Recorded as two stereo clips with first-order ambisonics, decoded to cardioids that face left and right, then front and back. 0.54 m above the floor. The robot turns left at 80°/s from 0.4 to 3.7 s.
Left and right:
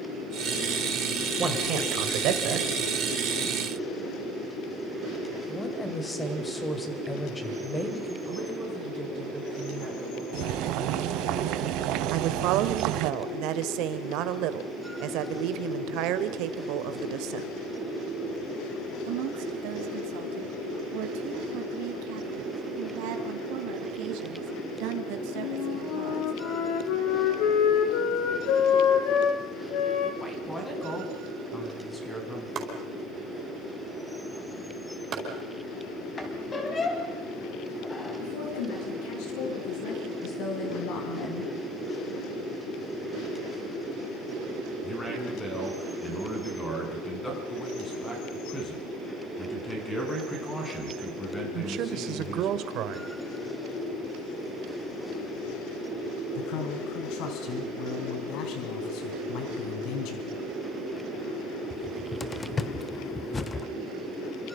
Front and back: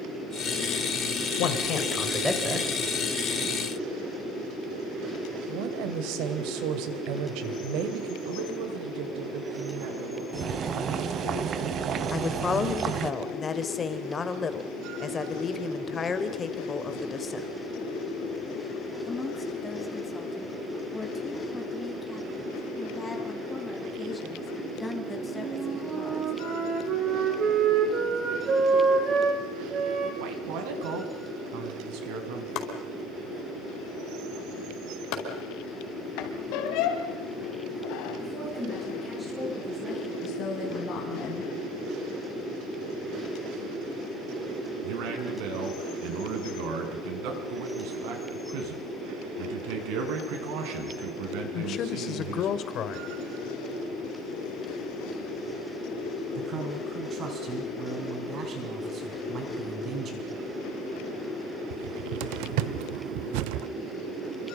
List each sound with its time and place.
1.4 s a man speaking: 20° right, 3 m; by 2.7 s 125° right, 3 m
5.5 s a woman speaking: 170° left, 3 m
8.2 s a woman speaking: 170° right, 7 m
10.3 s boiling: 125° right, 1.1 m
12.1 s a woman speaking: 70° right, 1.9 m
19.1 s a woman speaking: 80° right, 4 m
25.4 s a flute: 120° left, 3.5 m
30.2 s a man speaking: 175° left, 4.5 m
32.5 s chopping: 30° right, 5 m
36.2 s a squeak: 15° left, 3 m
38.2 s a woman speaking: 95° left, 9 m
40.2 s a woman speaking: 50° left, 5 m
44.8 s a man speaking: 170° left, 6 m
51.5 s a man speaking: 50° right, 1.7 m
56.4 s a man speaking: 125° left, 3.5 m
61.7 s a cupboard door: 165° left, 0.6 m